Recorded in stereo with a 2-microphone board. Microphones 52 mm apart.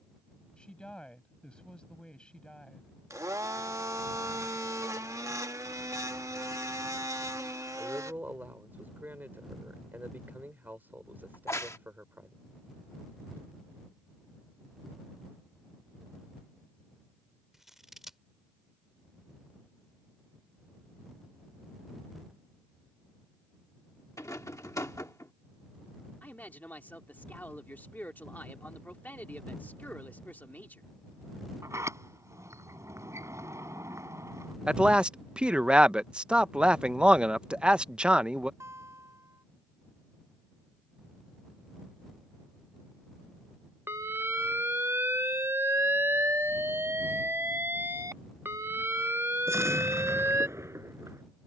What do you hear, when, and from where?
0.6 s a woman speaking: 20° left (ahead or behind)
3.1 s a blender: 85° right
7.8 s a man speaking: 35° right (ahead or behind)
11.3 s a crack: 70° left (ahead or behind)
17.5 s scissors: 5° right (ahead or behind)
24.2 s a rattle: 85° left
26.2 s a man speaking: 35° left (ahead or behind)
31.6 s a sliding door: 70° right (ahead or behind)
34.7 s a man speaking: 20° right (ahead or behind)
38.6 s a guitar: 75° right (ahead or behind)
43.9 s an alarm: 50° right (ahead or behind)
49.5 s an explosion: 60° right (ahead or behind)